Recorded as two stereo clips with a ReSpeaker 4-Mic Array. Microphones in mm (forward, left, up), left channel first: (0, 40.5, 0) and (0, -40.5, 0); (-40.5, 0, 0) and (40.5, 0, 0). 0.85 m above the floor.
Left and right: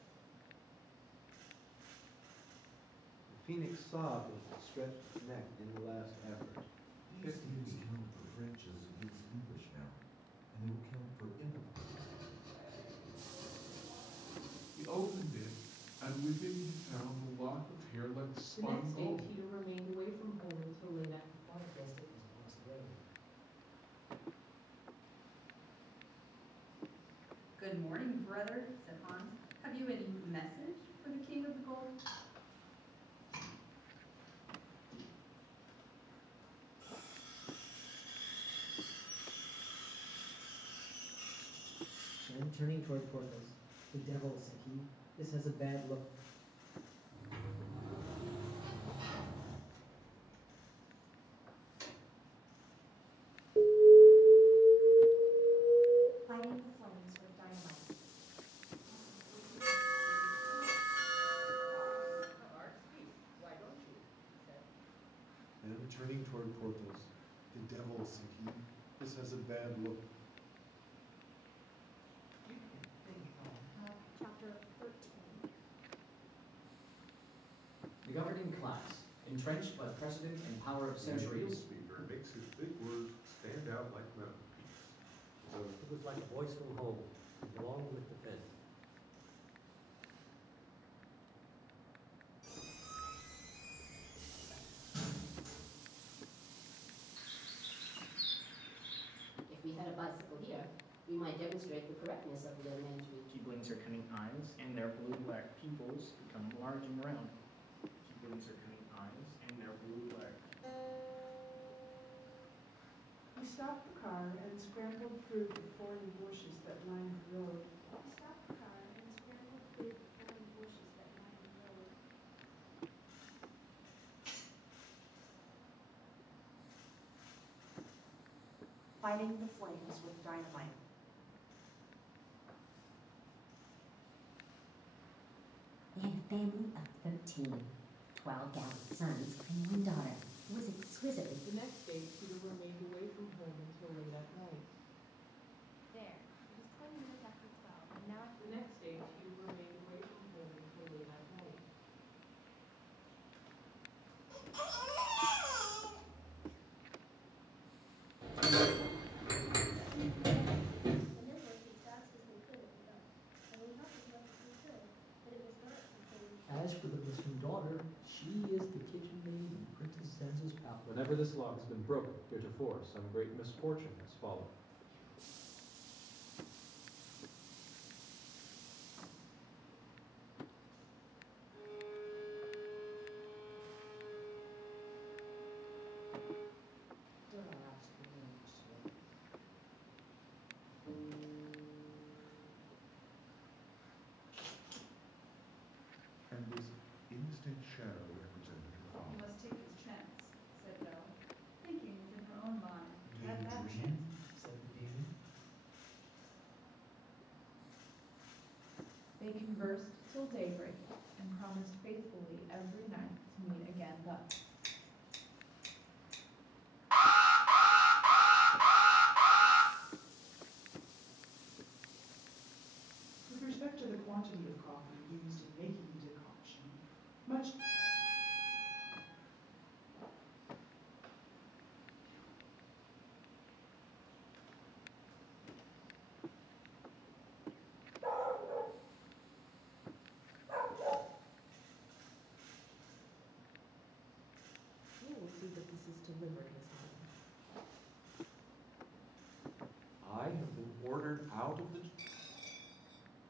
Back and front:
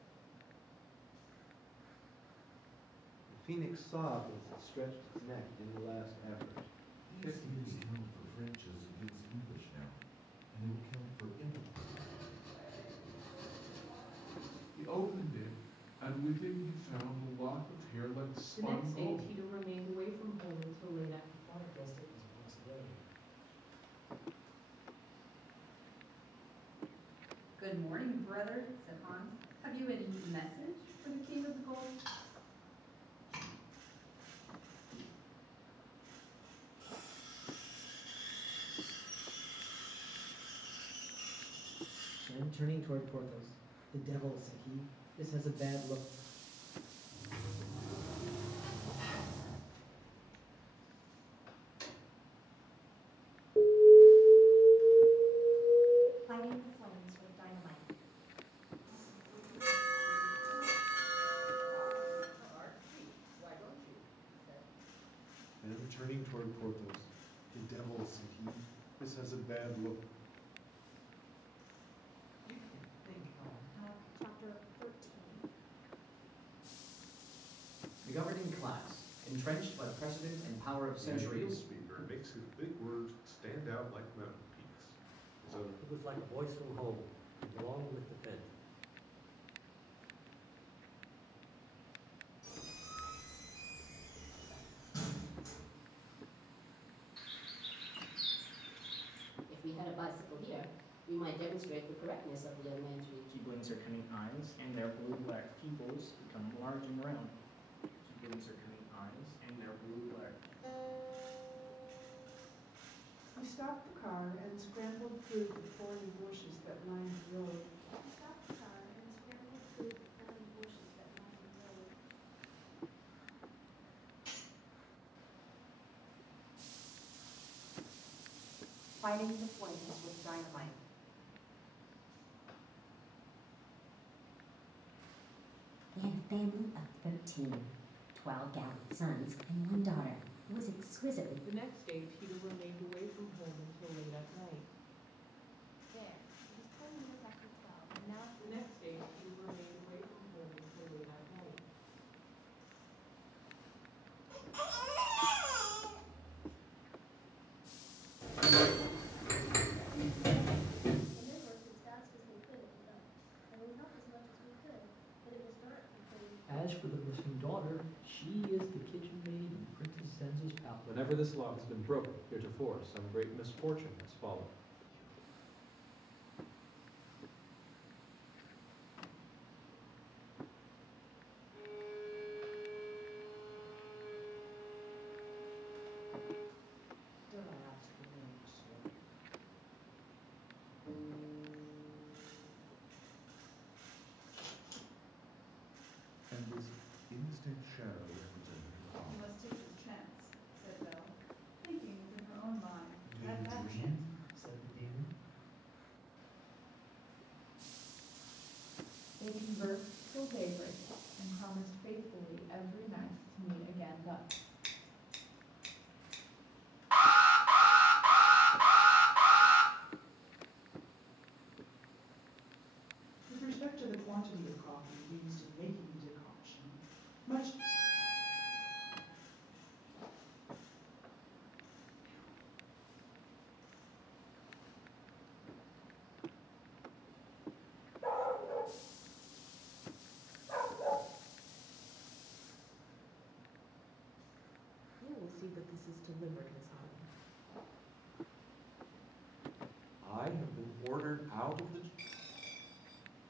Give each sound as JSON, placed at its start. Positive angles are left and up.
{"t": 3.3, "sound": "a man speaking", "azimuth_deg": 35, "distance_m": 0.5}
{"t": 7.1, "sound": "a man speaking", "azimuth_deg": 130, "distance_m": 1.4}
{"t": 11.7, "sound": "writing", "azimuth_deg": -115, "distance_m": 1.1}
{"t": 14.8, "sound": "a woman speaking", "azimuth_deg": 175, "distance_m": 1.0}
{"t": 18.6, "sound": "a woman speaking", "azimuth_deg": 70, "distance_m": 0.8}
{"t": 21.3, "sound": "a man speaking", "azimuth_deg": -160, "distance_m": 1.8}
{"t": 27.6, "sound": "a woman speaking", "azimuth_deg": -5, "distance_m": 1.2}
{"t": 32.0, "sound": "chewing", "azimuth_deg": 90, "distance_m": 1.6}
{"t": 36.8, "sound": "cutlery clinking", "azimuth_deg": 155, "distance_m": 1.5}
{"t": 42.3, "sound": "a man speaking", "azimuth_deg": 60, "distance_m": 0.7}
{"t": 47.1, "sound": "a sliding door", "azimuth_deg": -105, "distance_m": 0.9}
{"t": 49.7, "sound": "keys jangling", "azimuth_deg": -145, "distance_m": 1.4}
{"t": 53.6, "sound": "an alarm", "azimuth_deg": -120, "distance_m": 0.7}
{"t": 56.3, "sound": "a woman speaking", "azimuth_deg": -80, "distance_m": 0.9}
{"t": 58.9, "sound": "a chime", "azimuth_deg": -45, "distance_m": 0.6}
{"t": 62.4, "sound": "a woman speaking", "azimuth_deg": -10, "distance_m": 1.4}
{"t": 65.6, "sound": "a man speaking", "azimuth_deg": -130, "distance_m": 0.6}
{"t": 72.5, "sound": "a woman speaking", "azimuth_deg": -170, "distance_m": 1.8}
{"t": 74.2, "sound": "a woman speaking", "azimuth_deg": 165, "distance_m": 0.6}
{"t": 78.0, "sound": "a man speaking", "azimuth_deg": 70, "distance_m": 1.3}
{"t": 81.0, "sound": "a man speaking", "azimuth_deg": -95, "distance_m": 0.7}
{"t": 85.8, "sound": "a man speaking", "azimuth_deg": -50, "distance_m": 0.5}
{"t": 92.4, "sound": "a squeak", "azimuth_deg": 175, "distance_m": 0.8}
{"t": 97.2, "sound": "a bird", "azimuth_deg": 110, "distance_m": 0.6}
{"t": 99.5, "sound": "a woman speaking", "azimuth_deg": 175, "distance_m": 1.5}
{"t": 103.3, "sound": "a man speaking", "azimuth_deg": 160, "distance_m": 0.5}
{"t": 108.0, "sound": "a man speaking", "azimuth_deg": 155, "distance_m": 1.4}
{"t": 110.6, "sound": "a guitar", "azimuth_deg": 165, "distance_m": 1.6}
{"t": 113.3, "sound": "a woman speaking", "azimuth_deg": 150, "distance_m": 1.5}
{"t": 118.0, "sound": "a woman speaking", "azimuth_deg": 70, "distance_m": 1.6}
{"t": 124.2, "sound": "keys jangling", "azimuth_deg": -170, "distance_m": 1.9}
{"t": 129.0, "sound": "a woman speaking", "azimuth_deg": -155, "distance_m": 1.0}
{"t": 135.9, "sound": "a woman speaking", "azimuth_deg": -40, "distance_m": 0.8}
{"t": 141.4, "sound": "a woman speaking", "azimuth_deg": 105, "distance_m": 0.7}
{"t": 145.9, "sound": "a woman speaking", "azimuth_deg": 150, "distance_m": 0.5}
{"t": 148.4, "sound": "a woman speaking", "azimuth_deg": -160, "distance_m": 1.8}
{"t": 154.3, "sound": "a baby crying", "azimuth_deg": 115, "distance_m": 1.0}
{"t": 158.2, "sound": "a bell", "azimuth_deg": -125, "distance_m": 0.7}
{"t": 161.1, "sound": "a woman speaking", "azimuth_deg": -150, "distance_m": 0.9}
{"t": 166.5, "sound": "a man speaking", "azimuth_deg": 115, "distance_m": 0.6}
{"t": 170.8, "sound": "a man speaking", "azimuth_deg": 90, "distance_m": 0.9}
{"t": 174.9, "sound": "whispering", "azimuth_deg": -165, "distance_m": 1.8}
{"t": 181.5, "sound": "a violin", "azimuth_deg": 150, "distance_m": 1.7}
{"t": 187.3, "sound": "a woman speaking", "azimuth_deg": -110, "distance_m": 0.9}
{"t": 190.8, "sound": "a guitar", "azimuth_deg": 175, "distance_m": 1.8}
{"t": 194.3, "sound": "scissors", "azimuth_deg": 155, "distance_m": 0.8}
{"t": 196.3, "sound": "a man speaking", "azimuth_deg": 15, "distance_m": 0.5}
{"t": 199.1, "sound": "a woman speaking", "azimuth_deg": 175, "distance_m": 0.9}
{"t": 203.0, "sound": "a man speaking", "azimuth_deg": 160, "distance_m": 1.7}
{"t": 209.2, "sound": "a woman speaking", "azimuth_deg": -170, "distance_m": 1.1}
{"t": 214.3, "sound": "scissors", "azimuth_deg": -75, "distance_m": 0.8}
{"t": 216.9, "sound": "an alarm", "azimuth_deg": -45, "distance_m": 0.8}
{"t": 223.3, "sound": "a woman speaking", "azimuth_deg": -165, "distance_m": 1.4}
{"t": 227.6, "sound": "a violin", "azimuth_deg": -135, "distance_m": 0.7}
{"t": 232.0, "sound": "whispering", "azimuth_deg": 75, "distance_m": 1.0}
{"t": 238.0, "sound": "a dog barking", "azimuth_deg": -135, "distance_m": 1.1}
{"t": 245.0, "sound": "a woman speaking", "azimuth_deg": -45, "distance_m": 0.5}
{"t": 250.0, "sound": "a man speaking", "azimuth_deg": -35, "distance_m": 0.6}
{"t": 252.0, "sound": "a dropped coin", "azimuth_deg": 105, "distance_m": 1.2}